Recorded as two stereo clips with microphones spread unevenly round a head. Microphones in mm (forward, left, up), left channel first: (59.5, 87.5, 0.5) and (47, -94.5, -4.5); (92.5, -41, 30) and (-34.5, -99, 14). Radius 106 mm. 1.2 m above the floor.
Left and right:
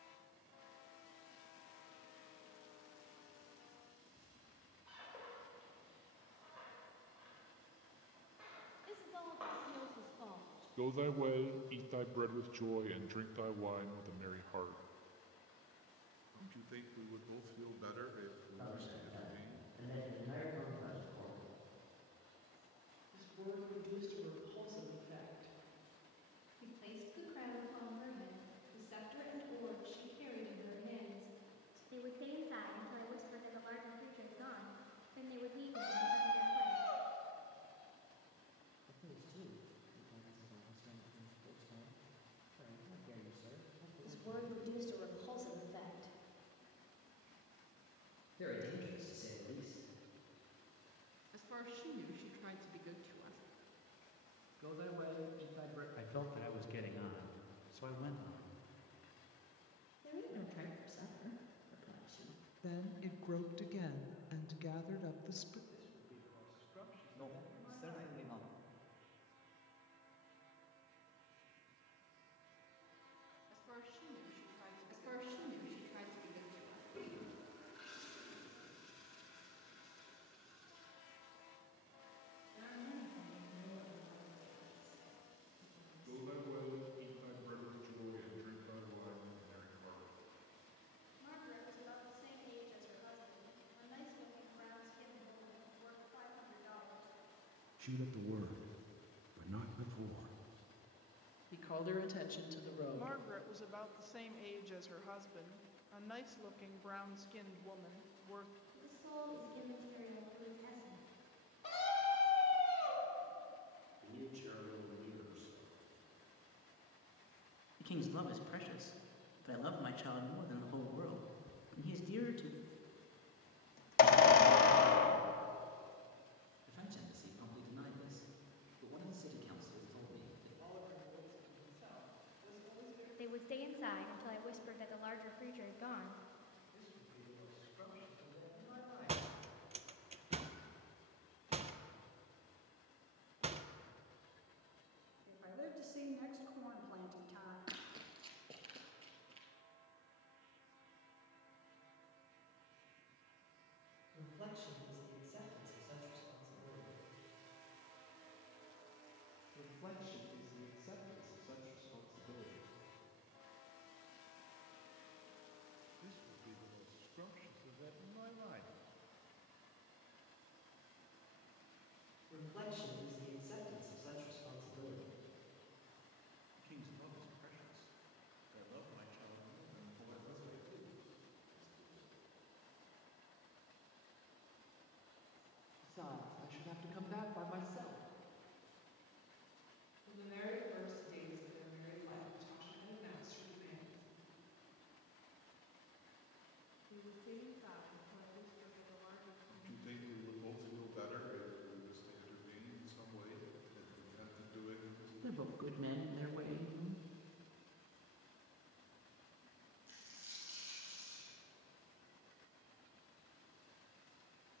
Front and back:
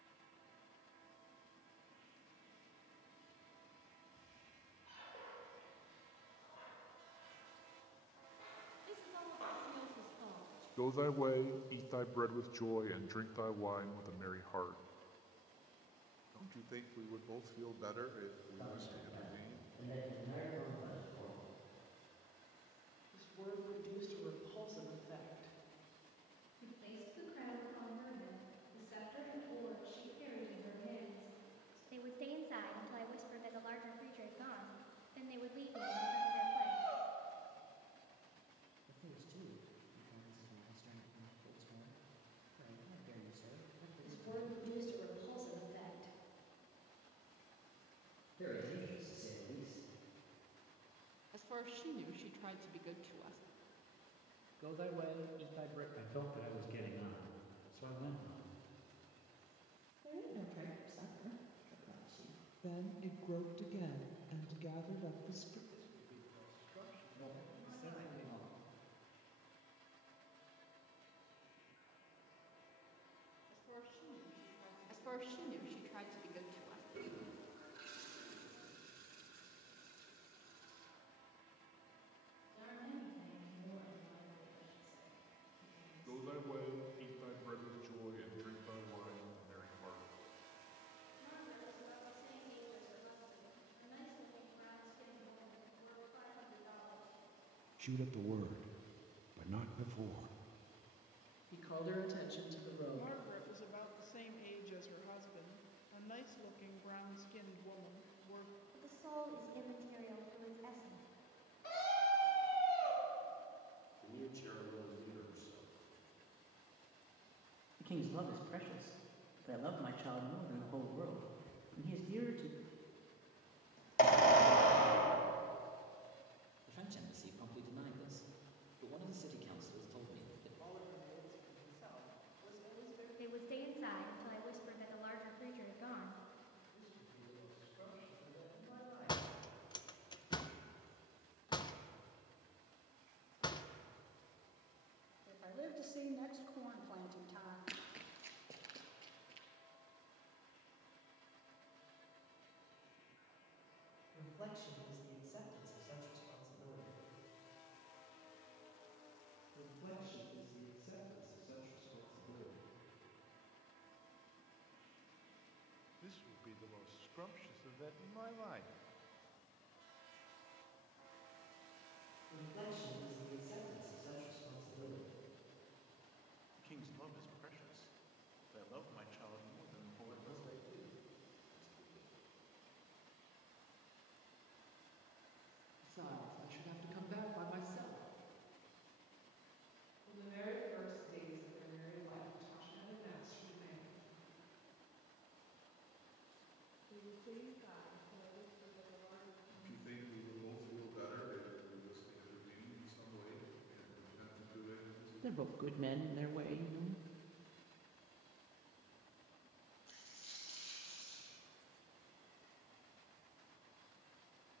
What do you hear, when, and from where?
4.2 s a squeak: 10° right, 4 m
8.9 s a woman speaking: 175° left, 1.2 m
10.8 s a man speaking: 45° right, 0.5 m
16.3 s a man speaking: 90° right, 0.8 m
18.6 s a man speaking: 15° right, 3.5 m
23.1 s a woman speaking: 55° right, 3.5 m
26.6 s a woman speaking: 35° left, 3.5 m
31.9 s a woman speaking: 140° right, 1.6 m
35.7 s a scream: 120° left, 1.1 m
38.9 s a man speaking: 175° right, 1.1 m
44.0 s a woman speaking: 15° left, 2.5 m
48.4 s a man speaking: 65° left, 1.8 m
51.3 s a woman speaking: 115° right, 1.1 m
54.6 s a man speaking: 120° right, 0.9 m
56.0 s a man speaking: 60° left, 1.3 m
60.0 s a woman speaking: 135° left, 0.9 m
62.6 s a woman speaking: 75° left, 0.9 m
65.7 s a man speaking: 175° left, 1.6 m
67.1 s a man speaking: 5° left, 1.8 m
73.5 s a woman speaking: 5° right, 2.5 m
74.9 s a woman speaking: 60° right, 2 m
76.9 s a toilet flushing: 175° left, 1.1 m
82.5 s a woman speaking: 20° right, 5 m
86.1 s a man speaking: 65° right, 2.5 m
91.2 s a woman speaking: 50° left, 4 m
97.8 s a man speaking: 120° right, 0.6 m
101.5 s a woman speaking: 40° left, 1.2 m
103.0 s a woman speaking: 5° right, 0.9 m
108.7 s a woman speaking: 80° right, 3 m
111.6 s a scream: 30° left, 3.5 m
114.0 s a man speaking: 45° right, 3.5 m
117.8 s a man speaking: 120° left, 1.2 m
121.5 s a squeak: 60° left, 1.0 m
126.7 s a man speaking: 120° right, 1.7 m
130.6 s a woman speaking: 40° right, 3.5 m
133.2 s a woman speaking: 45° left, 1.1 m
136.7 s a man speaking: 55° left, 3.5 m
139.1 s a door slam: 35° right, 0.6 m
145.3 s a woman speaking: 95° right, 1.9 m
147.7 s running footsteps: 55° right, 1.3 m; by 149.5 s 135° right, 1.4 m
154.1 s a man speaking: 40° right, 5.5 m
159.6 s a man speaking: 15° left, 1.8 m
166.0 s a man speaking: 70° right, 0.9 m
172.3 s a man speaking: 5° left, 3.5 m
176.6 s a man speaking: 60° right, 1.6 m
180.0 s a man speaking: 45° right, 3 m
185.8 s a woman speaking: 175° left, 1.6 m
190.1 s a woman speaking: 55° left, 3.5 m
196.9 s a woman speaking: 95° left, 1.3 m
199.5 s a man speaking: 40° left, 2.5 m
205.2 s a woman speaking: 125° right, 0.6 m
209.9 s a dropped coin: 15° right, 4 m